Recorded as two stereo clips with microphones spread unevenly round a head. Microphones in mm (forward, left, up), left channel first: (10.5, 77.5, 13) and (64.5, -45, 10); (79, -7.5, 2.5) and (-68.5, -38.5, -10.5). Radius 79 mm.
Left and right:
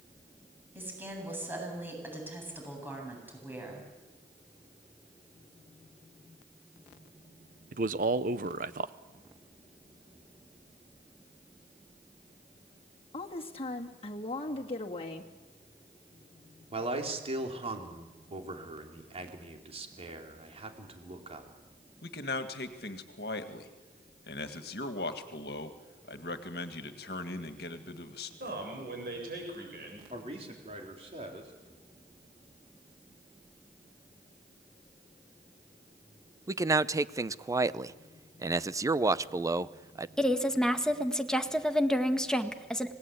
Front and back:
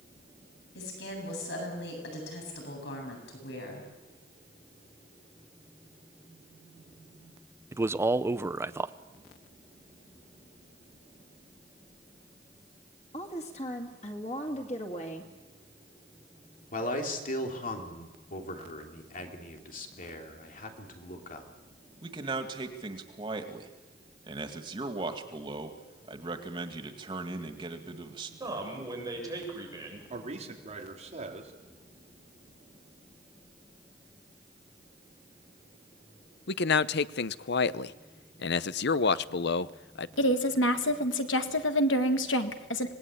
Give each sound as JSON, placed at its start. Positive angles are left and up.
{"t": 0.8, "sound": "a woman speaking", "azimuth_deg": 10, "distance_m": 8.5}
{"t": 7.7, "sound": "a man speaking", "azimuth_deg": -95, "distance_m": 0.9}
{"t": 13.1, "sound": "a woman speaking", "azimuth_deg": 65, "distance_m": 2.5}
{"t": 16.7, "sound": "a man speaking", "azimuth_deg": -20, "distance_m": 3.5}
{"t": 22.0, "sound": "a man speaking", "azimuth_deg": 130, "distance_m": 1.9}
{"t": 28.4, "sound": "a man speaking", "azimuth_deg": -100, "distance_m": 7.5}
{"t": 30.1, "sound": "a man speaking", "azimuth_deg": -125, "distance_m": 4.0}
{"t": 36.5, "sound": "a man speaking", "azimuth_deg": 0, "distance_m": 0.7}
{"t": 40.2, "sound": "a woman speaking", "azimuth_deg": 30, "distance_m": 1.8}